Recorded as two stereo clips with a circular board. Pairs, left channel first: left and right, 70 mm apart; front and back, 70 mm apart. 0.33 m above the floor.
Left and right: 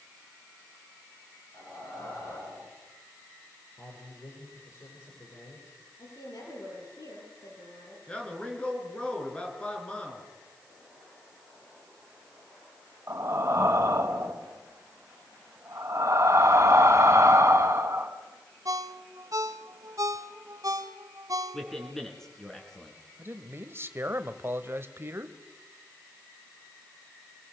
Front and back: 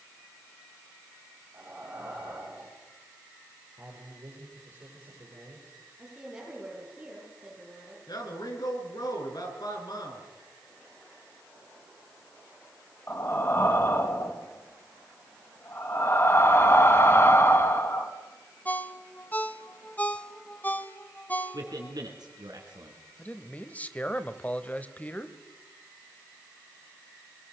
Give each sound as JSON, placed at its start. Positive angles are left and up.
{"t": 1.5, "sound": "breathing", "azimuth_deg": 125, "distance_m": 7.0}
{"t": 3.8, "sound": "a man speaking", "azimuth_deg": 130, "distance_m": 9.5}
{"t": 6.0, "sound": "a woman speaking", "azimuth_deg": 105, "distance_m": 10.0}
{"t": 8.1, "sound": "a man speaking", "azimuth_deg": 15, "distance_m": 5.5}
{"t": 13.1, "sound": "breathing", "azimuth_deg": -50, "distance_m": 2.5}
{"t": 18.6, "sound": "a ringtone", "azimuth_deg": -65, "distance_m": 1.1}
{"t": 21.5, "sound": "a man speaking", "azimuth_deg": 170, "distance_m": 4.5}
{"t": 23.2, "sound": "a man speaking", "azimuth_deg": -55, "distance_m": 1.4}